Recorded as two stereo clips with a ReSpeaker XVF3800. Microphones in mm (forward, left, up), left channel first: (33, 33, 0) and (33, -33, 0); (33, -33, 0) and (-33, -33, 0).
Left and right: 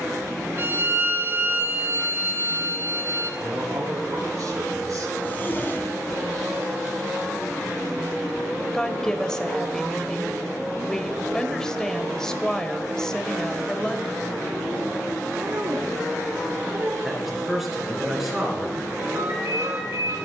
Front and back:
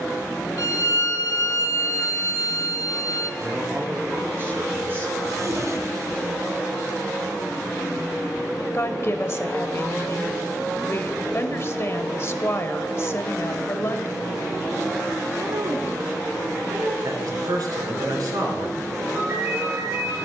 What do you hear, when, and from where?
0.6 s a violin: 35° right, 1.3 m
3.4 s a man speaking: 125° right, 7.5 m
5.2 s a zipper: 145° left, 2.5 m
8.7 s a woman speaking: 15° left, 1.3 m
15.4 s a woman speaking: 150° right, 3.5 m
17.0 s a man speaking: 175° right, 4.5 m
19.1 s a ringtone: 130° right, 8 m